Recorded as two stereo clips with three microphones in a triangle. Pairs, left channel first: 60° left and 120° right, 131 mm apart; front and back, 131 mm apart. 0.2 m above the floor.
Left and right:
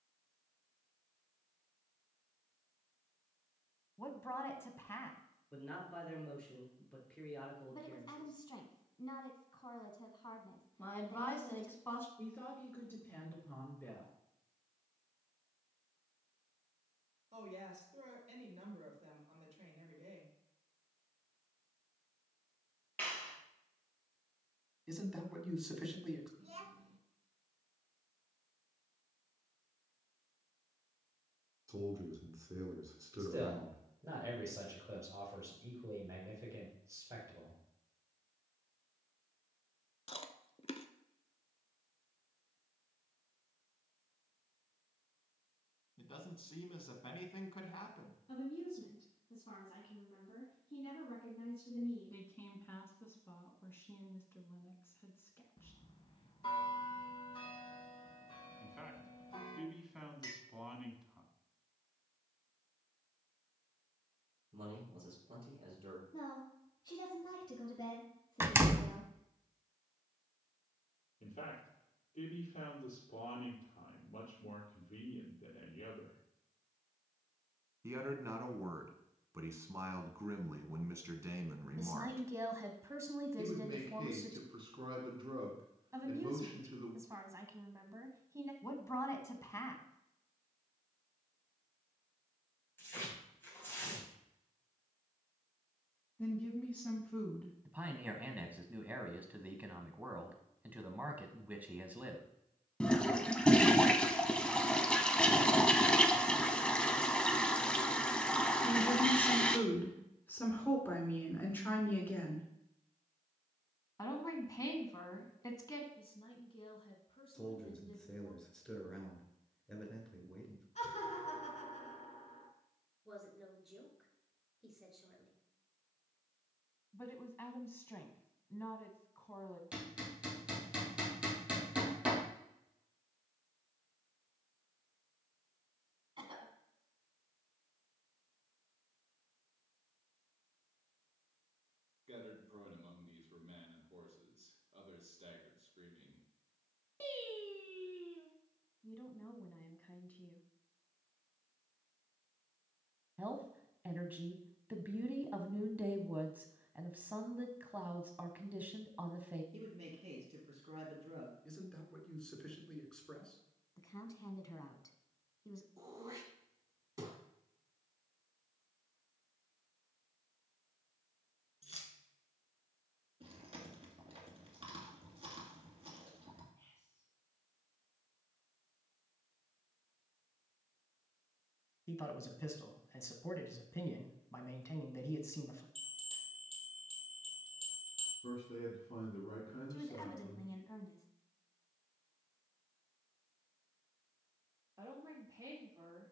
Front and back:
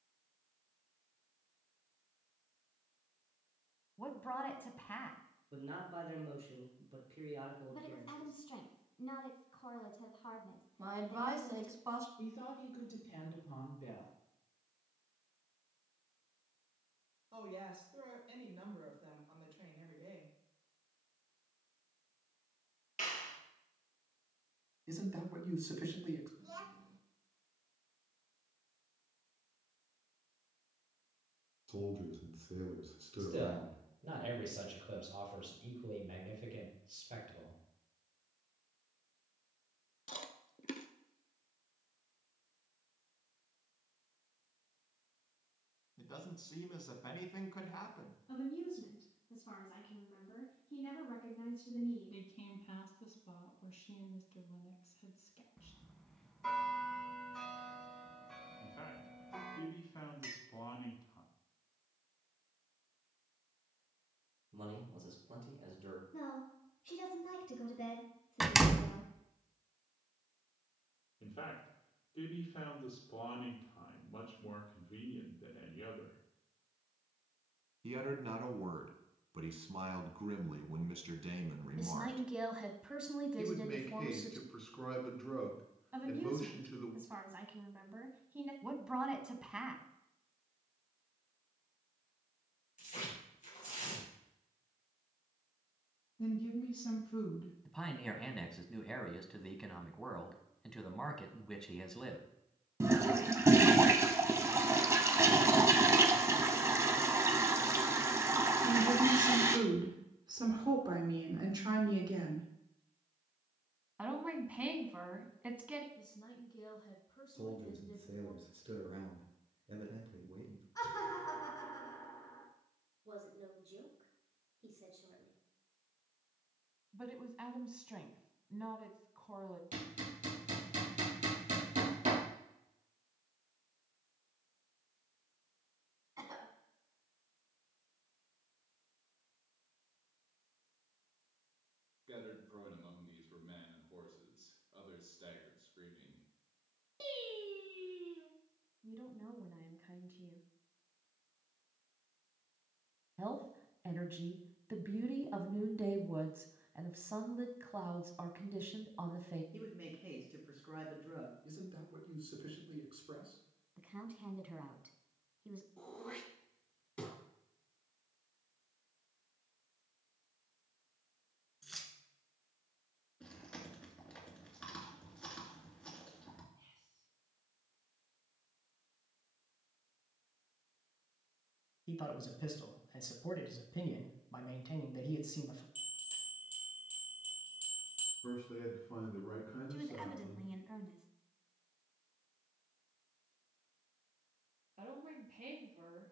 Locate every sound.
4.0 s a woman speaking: 40° left, 1.1 m
5.5 s a man speaking: 140° left, 3.5 m
7.7 s a woman speaking: 20° left, 1.4 m
10.8 s a woman speaking: 125° left, 1.5 m
12.2 s a woman speaking: 15° right, 3.5 m
17.3 s a woman speaking: 145° right, 3.5 m
23.0 s a clap: 15° right, 3 m
24.9 s a man speaking: 160° left, 1.7 m
26.4 s a child speaking: 130° right, 1.1 m
31.7 s a man speaking: 175° right, 2.5 m
33.2 s a man speaking: 170° left, 5 m
40.1 s chewing: 15° left, 0.6 m
46.0 s a man speaking: 45° left, 1.5 m
48.3 s a woman speaking: 30° left, 2 m
52.1 s a woman speaking: 10° right, 2 m
55.6 s a bell: 85° left, 1.5 m
58.6 s a man speaking: 35° right, 1.9 m
60.2 s a clink: 110° left, 1.7 m
64.5 s a man speaking: 165° right, 4 m
66.1 s a woman speaking: 5° left, 3 m
68.4 s a door slam: 95° right, 0.6 m
71.2 s a man speaking: 40° left, 4.5 m
77.8 s a man speaking: straight behind, 1.4 m
81.8 s a woman speaking: 110° right, 1.0 m
83.4 s a man speaking: 85° right, 2 m
85.9 s a woman speaking: 130° right, 1.3 m
88.6 s a woman speaking: 100° left, 1.3 m
92.8 s tearing paper: 15° right, 4.5 m
96.2 s a woman speaking: 15° right, 1.6 m
97.7 s a man speaking: 75° right, 1.2 m
102.8 s a toilet flushing: 135° left, 0.8 m
108.7 s a woman speaking: 130° left, 2.5 m
114.0 s a woman speaking: 105° left, 1.7 m
116.0 s a woman speaking: 40° left, 1.6 m
117.3 s a man speaking: 145° left, 3.5 m
120.8 s laughter: 60° left, 2.5 m
123.0 s a woman speaking: 150° left, 3.5 m
126.9 s a woman speaking: 110° left, 1.2 m
129.7 s hammering: 160° left, 4.5 m
136.2 s a cough: 135° right, 1.7 m
142.1 s a man speaking: 140° right, 3 m
147.0 s singing: 130° left, 1.5 m
148.8 s a woman speaking: 125° left, 1.2 m
153.2 s a woman speaking: 160° right, 1.0 m
159.5 s a man speaking: 115° right, 2.0 m
161.4 s a man speaking: 145° left, 2.5 m
163.8 s a woman speaking: 105° left, 1.2 m
165.8 s throat clearing: 75° right, 2 m
171.6 s keys jangling: 90° left, 1.9 m
173.2 s chewing: 80° right, 2.5 m
176.6 s whispering: 125° left, 2.5 m
181.9 s a man speaking: 10° left, 1.3 m
185.8 s a bell: 165° right, 3 m
188.2 s a man speaking: 60° left, 2 m
189.7 s a woman speaking: 100° left, 1.5 m
194.8 s a woman speaking: 175° left, 3.5 m